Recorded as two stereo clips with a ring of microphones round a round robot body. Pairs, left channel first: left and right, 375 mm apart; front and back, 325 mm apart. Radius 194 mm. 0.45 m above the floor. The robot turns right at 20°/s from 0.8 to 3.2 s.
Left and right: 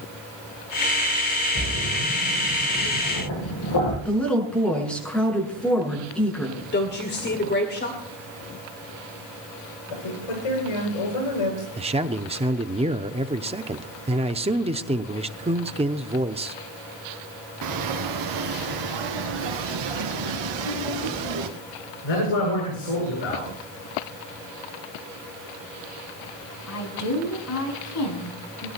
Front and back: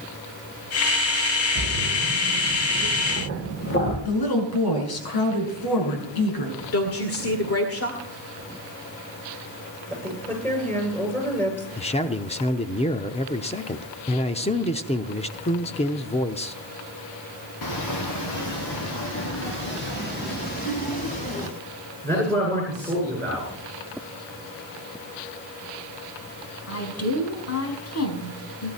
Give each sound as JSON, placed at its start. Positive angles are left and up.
{"t": 1.6, "sound": "a splash", "azimuth_deg": 20, "distance_m": 6.0}
{"t": 4.0, "sound": "a woman speaking", "azimuth_deg": 0, "distance_m": 6.5}
{"t": 6.7, "sound": "a woman speaking", "azimuth_deg": 35, "distance_m": 1.9}
{"t": 9.9, "sound": "a woman speaking", "azimuth_deg": 85, "distance_m": 8.5}
{"t": 11.8, "sound": "a man speaking", "azimuth_deg": -40, "distance_m": 0.8}
{"t": 17.6, "sound": "footsteps", "azimuth_deg": -45, "distance_m": 3.0}
{"t": 22.0, "sound": "a man speaking", "azimuth_deg": 85, "distance_m": 7.5}
{"t": 26.7, "sound": "a woman speaking", "azimuth_deg": 40, "distance_m": 4.5}